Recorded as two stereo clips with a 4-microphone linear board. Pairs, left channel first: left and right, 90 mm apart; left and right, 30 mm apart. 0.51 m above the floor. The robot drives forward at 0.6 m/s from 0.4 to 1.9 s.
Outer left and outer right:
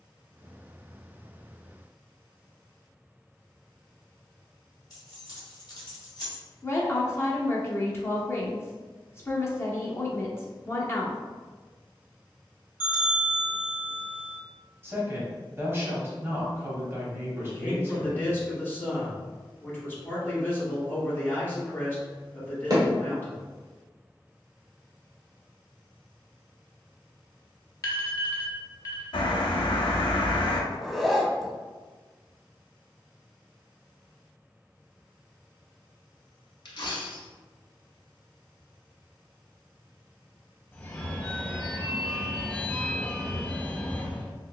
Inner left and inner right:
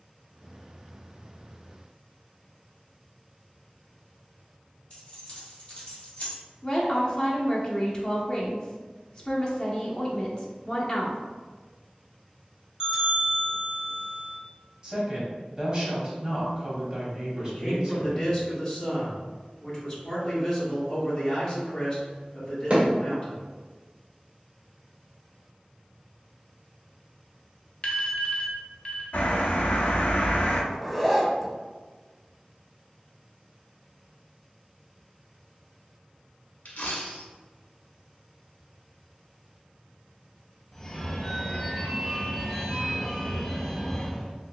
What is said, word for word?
Red oxide of mercury twelve grains. Spermaceti ointment one ounce. Second, thou shalt not covet thy neighbor's Keep from the gazebook. disk of the sun, which was partly visible over the icy crest of the distant mountain.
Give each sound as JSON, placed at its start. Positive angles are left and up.
{"t": 4.9, "sound": "keys jangling", "side_deg": 45, "distance_m": 1.5}
{"t": 6.6, "sound": "a woman speaking", "side_deg": 30, "distance_m": 0.8}
{"t": 12.8, "sound": "a bell", "side_deg": -20, "distance_m": 1.6}
{"t": 14.8, "sound": "a woman speaking", "side_deg": -25, "distance_m": 1.2}
{"t": 17.4, "sound": "a man speaking", "side_deg": 25, "distance_m": 1.5}
{"t": 22.7, "sound": "hammering", "side_deg": -45, "distance_m": 1.3}
{"t": 27.8, "sound": "an alarm", "side_deg": 35, "distance_m": 0.8}
{"t": 29.1, "sound": "a bird", "side_deg": 70, "distance_m": 0.6}
{"t": 30.7, "sound": "a zipper", "side_deg": 0, "distance_m": 0.5}
{"t": 36.6, "sound": "a dropped coin", "side_deg": 60, "distance_m": 0.8}
{"t": 40.7, "sound": "a phone ringing", "side_deg": 15, "distance_m": 0.5}